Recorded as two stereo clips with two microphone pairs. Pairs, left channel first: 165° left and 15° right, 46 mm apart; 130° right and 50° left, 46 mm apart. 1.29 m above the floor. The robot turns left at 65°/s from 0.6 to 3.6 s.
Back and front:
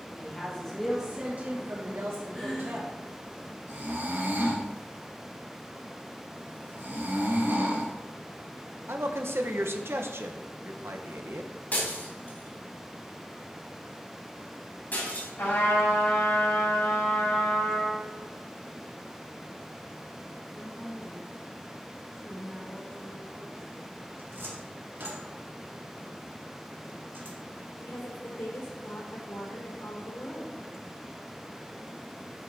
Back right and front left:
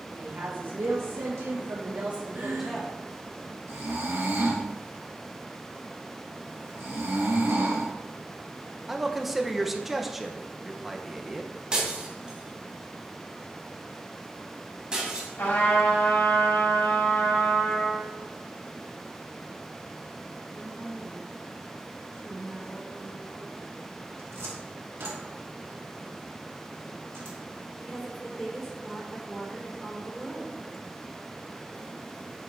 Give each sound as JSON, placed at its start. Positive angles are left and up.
{"t": 0.1, "sound": "a woman speaking", "azimuth_deg": 90, "distance_m": 1.7}
{"t": 2.4, "sound": "breathing", "azimuth_deg": 90, "distance_m": 3.0}
{"t": 3.7, "sound": "snoring", "azimuth_deg": 25, "distance_m": 1.8}
{"t": 8.9, "sound": "a man speaking", "azimuth_deg": -35, "distance_m": 1.0}
{"t": 11.7, "sound": "breaking glass", "azimuth_deg": 120, "distance_m": 3.0}
{"t": 15.4, "sound": "a trumpet", "azimuth_deg": -160, "distance_m": 4.5}
{"t": 20.5, "sound": "a woman speaking", "azimuth_deg": -100, "distance_m": 5.0}
{"t": 24.2, "sound": "a cupboard door", "azimuth_deg": 20, "distance_m": 2.0}
{"t": 27.8, "sound": "a woman speaking", "azimuth_deg": 135, "distance_m": 4.5}